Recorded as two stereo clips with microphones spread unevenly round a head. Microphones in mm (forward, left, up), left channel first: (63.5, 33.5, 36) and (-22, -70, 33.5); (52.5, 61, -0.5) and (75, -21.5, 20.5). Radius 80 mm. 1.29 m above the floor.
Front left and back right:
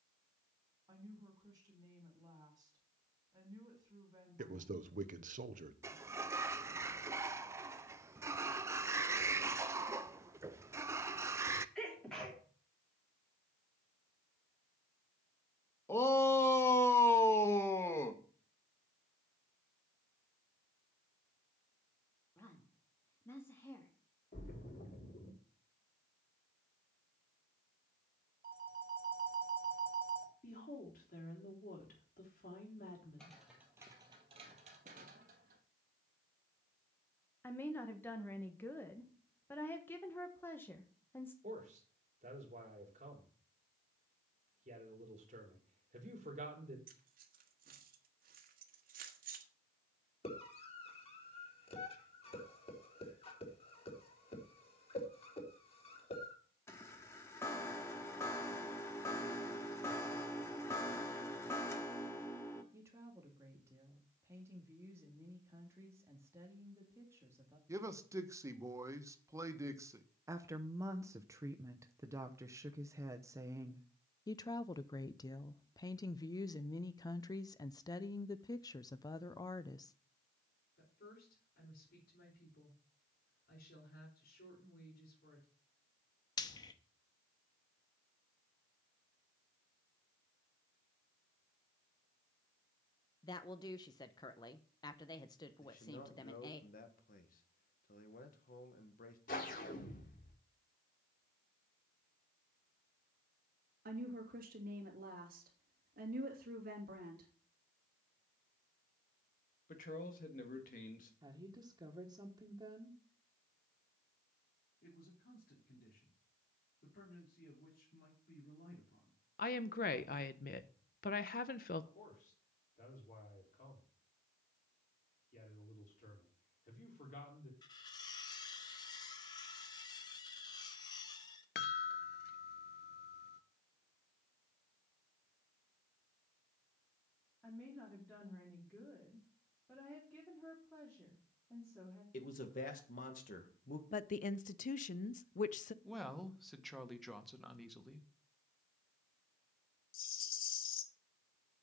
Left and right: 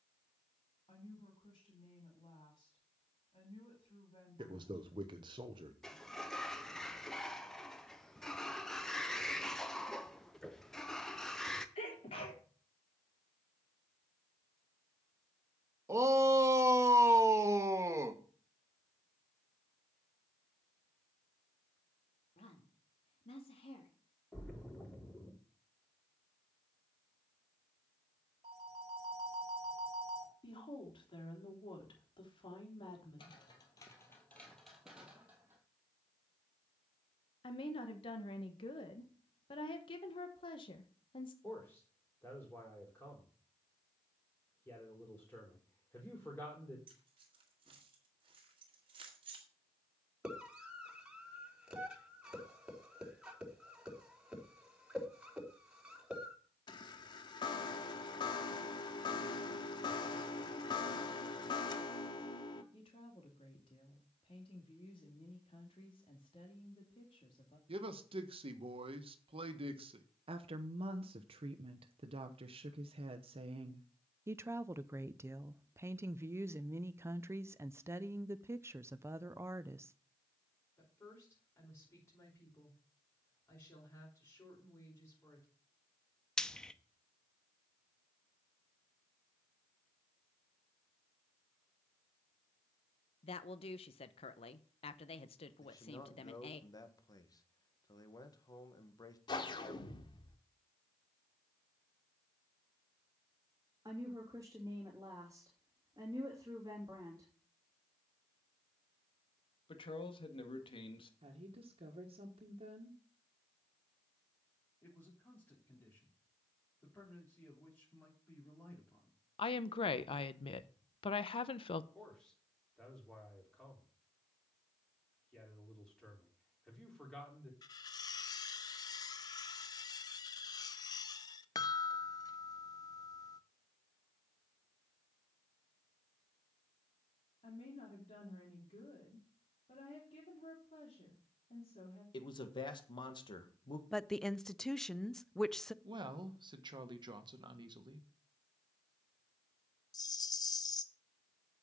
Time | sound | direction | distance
0.9 | a woman speaking | 160° left | 4 m
4.4 | a man speaking | 130° right | 0.9 m
5.8 | a sliding door | 170° left | 0.5 m
11.8 | a sneeze | 135° left | 3.5 m
15.9 | a shout | 20° right | 1.3 m
22.4 | a woman speaking | 125° left | 2 m
24.3 | a splash | 25° left | 4 m
28.4 | a phone ringing | 105° right | 1.9 m
30.4 | a woman speaking | 85° left | 3.5 m
33.2 | footsteps | 135° left | 1.6 m
37.4 | a woman speaking | 125° left | 1.4 m
41.4 | a man speaking | 175° right | 3 m
46.9 | keys jangling | 110° right | 1.5 m
50.2 | a scream | 5° left | 3.5 m
56.7 | a chime | 115° left | 0.9 m
62.7 | a woman speaking | 155° left | 2 m
67.7 | a man speaking | 60° right | 1.3 m
70.3 | a woman speaking | 60° right | 0.8 m
74.3 | a woman speaking | 10° right | 0.6 m
80.8 | a woman speaking | 45° left | 5 m
86.4 | frying | 5° left | 0.7 m
93.2 | a woman speaking | 115° left | 0.7 m
95.6 | a man speaking | 70° left | 1.6 m
99.3 | a whoosh | 75° left | 1.2 m
103.8 | a woman speaking | 145° right | 3 m
109.7 | a man speaking | 90° left | 1.7 m
111.2 | a woman speaking | 70° right | 1.5 m
114.8 | a man speaking | 40° left | 4 m
119.4 | a woman speaking | 85° left | 0.6 m
122.0 | a man speaking | 25° left | 4.5 m
127.6 | cutlery clinking | 85° left | 0.6 m
131.6 | a chime | 55° left | 0.7 m
137.4 | a woman speaking | 140° left | 3 m
142.1 | a man speaking | 85° left | 1.5 m
143.9 | a woman speaking | 20° left | 0.5 m
145.8 | a woman speaking | 40° right | 1.3 m
149.9 | a rattle | 70° left | 0.9 m